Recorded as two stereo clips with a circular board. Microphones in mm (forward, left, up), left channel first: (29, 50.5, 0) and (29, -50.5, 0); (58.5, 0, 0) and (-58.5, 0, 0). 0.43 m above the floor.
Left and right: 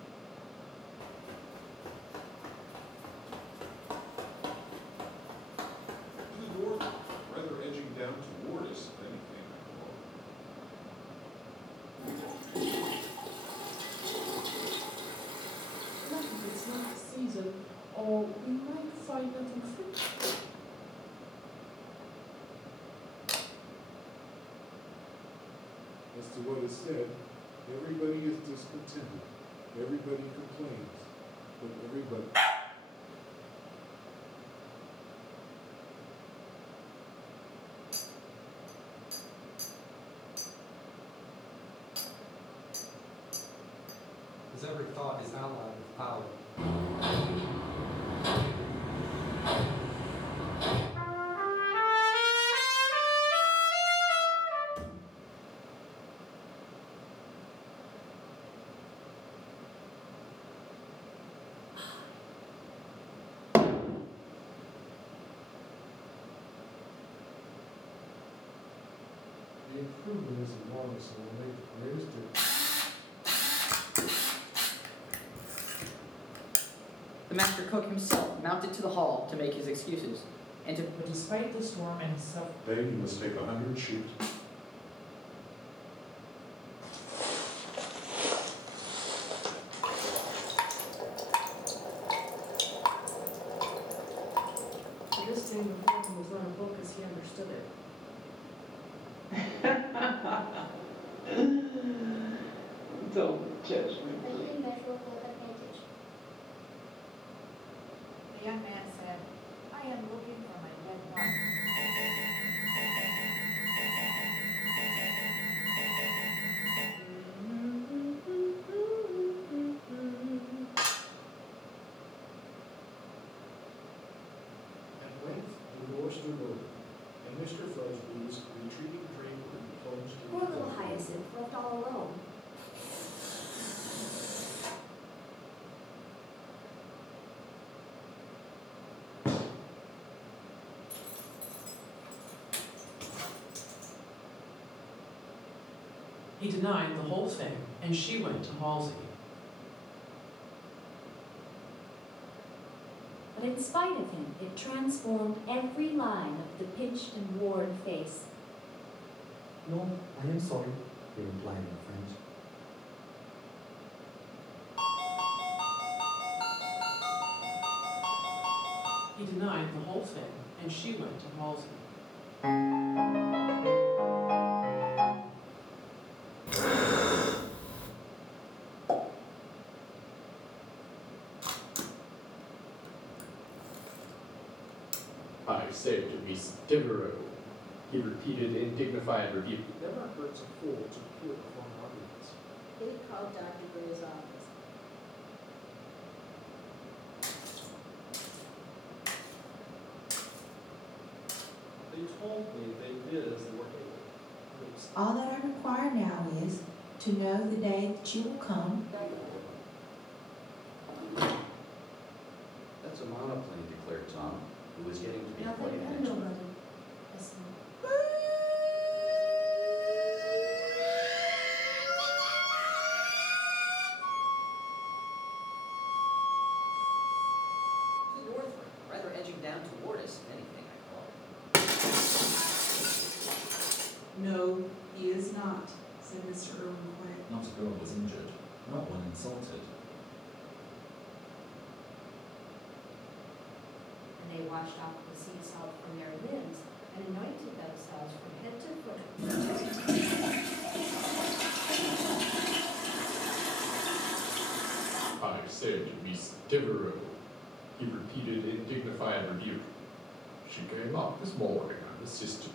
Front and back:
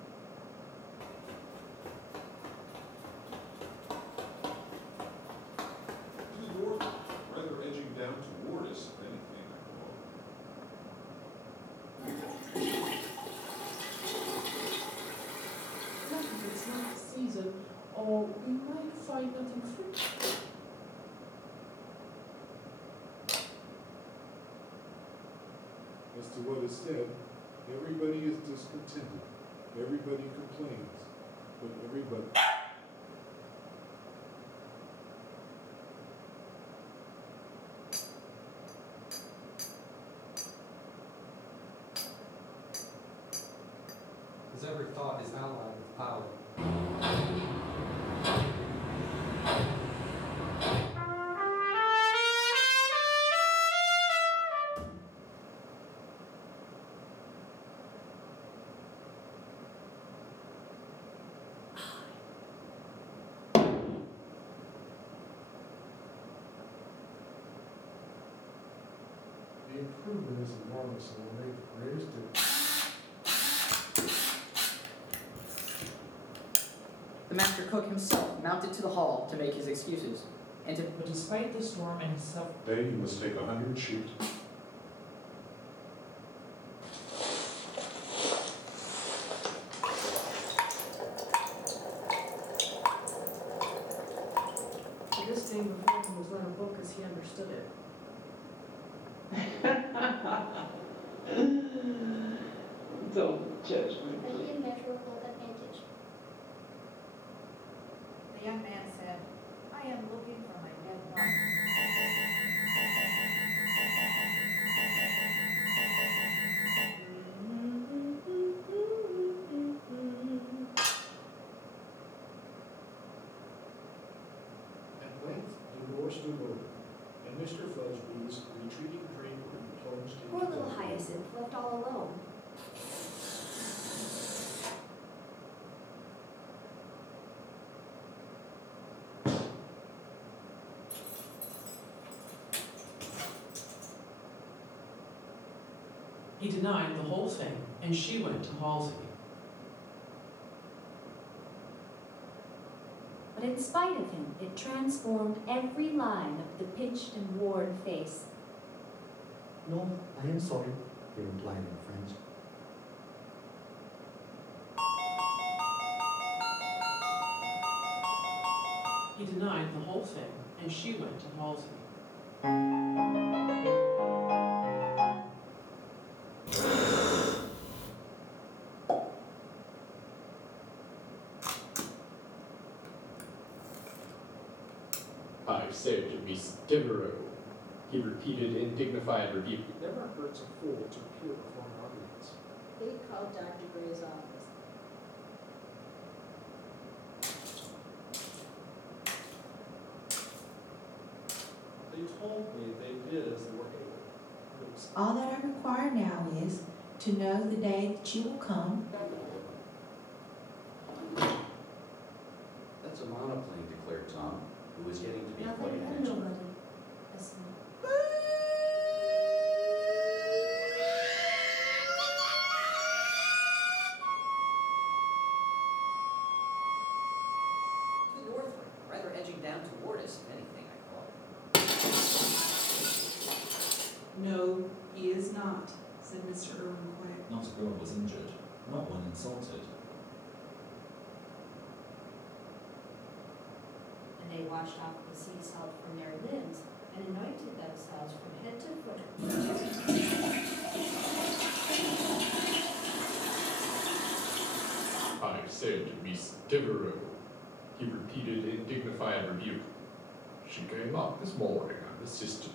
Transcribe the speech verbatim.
To the north, rather edging down toward us, if anything. It's not the season, or we might find nothing fruitful. As to what is said, everybody is discontented, everybody complains, but everybody... As every thought is allied with power. The improvement is enormous and will make the greatest difference. The master cook himself mounted to the hall to make his excuses, and to... But despite the storm and suffering... Then you must take a hundred sheep. So this thing before him was not a book as he understood it. Don't judge me. The young man said, I am looking for my dead wife. At length, the doors stood open, and Mister Fudgeby's retreating draper plunged into Poor little Hyacinth left all alone. He denied the whole thing, and she went to Halsey. But in spite of him, it transformed every line of the pinched and worn face. No, I am sorry, he replied in French. He denied the whole thing, and she went to Halsey. I say to Miss Devereux, he repeated in dignified rebuke. It never hurts a fool to appear before an audience. He called Doctor Brew's office. They told me they did as they were able. All that I require now is to know the day that you will come. That's a monoplane, declared Tom, who was getting to be Nothing quite an instrument. To the northward, rather edging down toward us, if anything, I call it. No, he is not, said Mister Irwin quietly. Not a girl was injured, not one insulted. They washed off the sea salt from their limbs and anointed themselves from head to foot. I said to Miss Devereux, he repeated in dignified rebuke. She came up this morning and assisted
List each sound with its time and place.
1.0 s running footsteps: 45° left, 1.8 m; by 7.3 s 100° right, 2.0 m
6.3 s a man speaking: 10° left, 1.0 m
12.0 s a toilet flushing: 75° right, 0.7 m
16.0 s a woman speaking: 135° right, 1.7 m
19.9 s tape being pulled: 45° left, 0.8 m
23.3 s a camera shutter: straight behind, 0.7 m
26.1 s a man speaking: 125° right, 0.7 m
32.3 s a dog barking: 155° right, 1.0 m
37.9 s a clink: 95° right, 0.8 m
44.5 s a man speaking: 170° right, 1.3 m
46.6 s hammering: 40° left, 2 m
51.0 s a trumpet: 85° left, 1.2 m
54.8 s a thud: 120° right, 1.8 m
61.7 s whispering: 90° right, 1.1 m
63.5 s hammering: 20° right, 0.9 m
69.7 s a man speaking: 80° right, 1.9 m
72.3 s a drill: 30° left, 1.7 m
73.7 s a camera shutter: 155° right, 0.6 m
77.3 s a man speaking: 25° left, 0.8 m
81.0 s a woman speaking: 150° right, 2 m
82.6 s a man speaking: 20° right, 1.6 m
84.2 s a snare drum: 10° left, 0.7 m
86.8 s footsteps: 30° left, 1.0 m; by 90.8 s 100° right, 1.4 m
89.8 s dripping: 60° left, 0.6 m
95.2 s a woman speaking: 40° left, 1.7 m
99.3 s laughter: straight ahead, 1.3 m
104.2 s a woman speaking: 25° left, 2 m
108.3 s a woman speaking: 110° right, 2.5 m
111.2 s an alarm: 20° left, 2.5 m
117.0 s singing: 175° left, 0.7 m
120.8 s dishes clattering: 145° right, 1.9 m
125.0 s a man speaking: 30° left, 2 m
130.3 s a woman speaking: 75° right, 1.2 m
132.6 s tearing paper: 40° left, 1.9 m
139.2 s a gunshot: 130° left, 1.3 m
140.9 s a zipper: 10° left, 2 m
146.4 s a woman speaking: 10° right, 1.8 m
153.4 s a woman speaking: 50° left, 1.4 m
159.7 s a man speaking: 105° right, 1.6 m
164.8 s a ringtone: 70° left, 0.9 m
169.2 s a woman speaking: 20° left, 2.5 m
172.4 s a piano: 15° left, 0.9 m
176.5 s breathing: 15° left, 0.7 m
178.9 s a pop: 40° right, 1.3 m
181.4 s a camera shutter: 115° right, 0.6 m
185.5 s a man speaking: 40° left, 1.5 m
189.7 s a man speaking: 135° right, 1.0 m
192.8 s a woman speaking: 35° left, 1.2 m
197.2 s a splash: 40° left, 0.9 m
201.9 s a man speaking: 15° right, 2 m
204.9 s a woman speaking: 50° left, 1.7 m
208.9 s a drawer: 50° right, 0.7 m
212.8 s a man speaking: 25° right, 1.4 m
215.4 s a woman speaking: 30° left, 2.5 m
217.8 s a scream: 85° left, 1.1 m
224.0 s a flute: 45° left, 2.5 m
228.1 s a man speaking: 145° left, 1.0 m
231.5 s breaking glass: 30° right, 0.5 m
234.1 s a woman speaking: 30° left, 1.8 m
237.3 s a man speaking: 155° right, 2.0 m
244.2 s a woman speaking: 15° right, 2 m
249.2 s a toilet flushing: 5° left, 1.1 m
255.2 s a man speaking: 105° right, 1.7 m